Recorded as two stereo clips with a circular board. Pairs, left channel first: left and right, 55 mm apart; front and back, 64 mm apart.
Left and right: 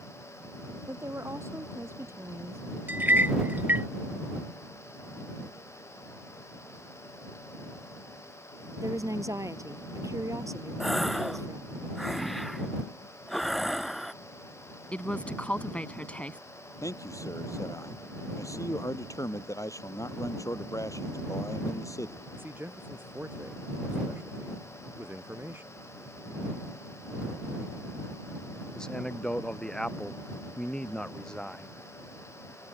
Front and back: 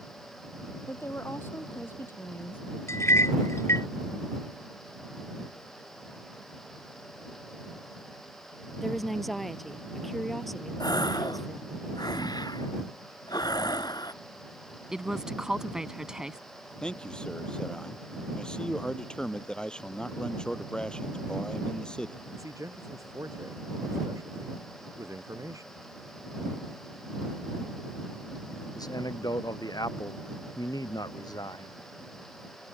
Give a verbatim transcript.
But there were also Presbyterians There was an anxiety, a curiosity about It was to cultivate her taste. Thank you, sir, said I. I see you are determined that I shall not run short of rations while I am in the city. You see, Jefferson's forte, especially, was information. This anecdote of the apple, we need not resign.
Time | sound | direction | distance
0.9 | a woman speaking | 55° right | ?
2.9 | a clink | 35° right | ?
8.8 | a woman speaking | 90° right | ?
10.8 | a gasp | straight ahead | ?
14.9 | a woman speaking | 115° left | ?
16.8 | a man speaking | 75° left | ?
22.3 | a man speaking | 145° right | ?
28.7 | a man speaking | 10° left | ?